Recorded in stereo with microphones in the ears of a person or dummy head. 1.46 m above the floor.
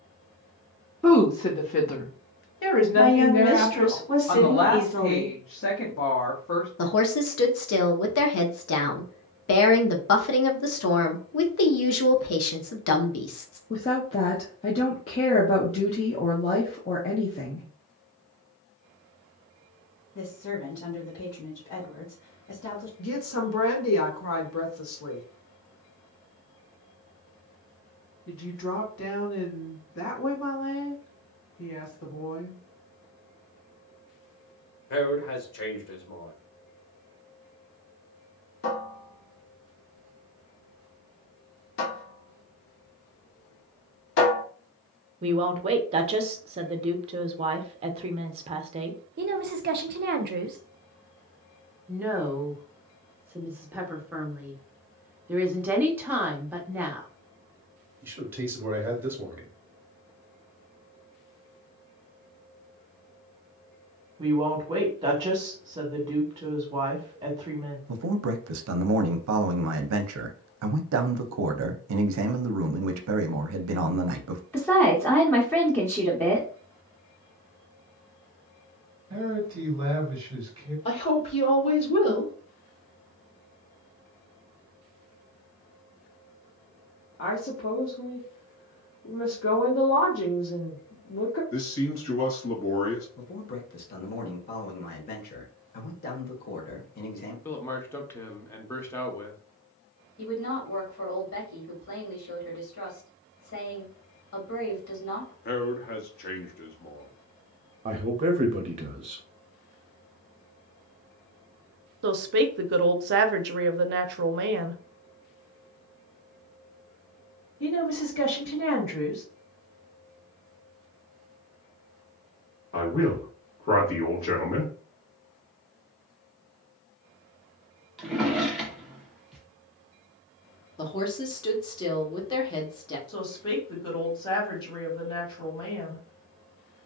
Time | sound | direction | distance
1.0 | a woman speaking | centre (ahead or behind) | 0.5 m
3.0 | a woman speaking | 50° left (ahead or behind) | 1.5 m
4.3 | a woman speaking | 70° left (ahead or behind) | 1.0 m
6.8 | a woman speaking | 75° left (ahead or behind) | 0.8 m
13.7 | a woman speaking | 35° left (ahead or behind) | 0.6 m
20.1 | a woman speaking | 55° left (ahead or behind) | 1.3 m
23.0 | a woman speaking | 70° left (ahead or behind) | 1.0 m
28.3 | a woman speaking | 65° left (ahead or behind) | 1.6 m
34.9 | a man speaking | 65° left (ahead or behind) | 1.2 m
38.6 | a cupboard door | 60° left (ahead or behind) | 1.0 m
45.2 | a woman speaking | 35° right (ahead or behind) | 0.6 m
49.2 | a woman speaking | 50° right (ahead or behind) | 0.5 m
51.9 | a woman speaking | 10° right (ahead or behind) | 0.8 m
58.0 | a man speaking | 15° right (ahead or behind) | 1.1 m
64.2 | a woman speaking | 20° right (ahead or behind) | 0.9 m
67.9 | a man speaking | 75° right (ahead or behind) | 0.5 m
74.5 | a woman speaking | 10° left (ahead or behind) | 0.7 m
79.1 | a man speaking | 30° right (ahead or behind) | 1.2 m
80.8 | a woman speaking | 30° left (ahead or behind) | 1.3 m
87.2 | a woman speaking | 65° left (ahead or behind) | 1.0 m
91.5 | a man speaking | 65° left (ahead or behind) | 1.4 m
93.2 | a man speaking | 45° left (ahead or behind) | 1.2 m
97.5 | a man speaking | 10° left (ahead or behind) | 0.7 m
100.2 | a woman speaking | 80° left | 1.8 m
105.5 | a man speaking | 50° left (ahead or behind) | 0.7 m
107.8 | a man speaking | 35° right (ahead or behind) | 0.6 m
112.0 | a woman speaking | 60° right (ahead or behind) | 0.5 m
117.6 | a woman speaking | 75° left (ahead or behind) | 1.8 m
122.7 | a man speaking | 50° left (ahead or behind) | 1.5 m
128.0 | a drawer | centre (ahead or behind) | 0.6 m
130.8 | a woman speaking | 25° left (ahead or behind) | 1.0 m
133.1 | a woman speaking | 20° left (ahead or behind) | 1.4 m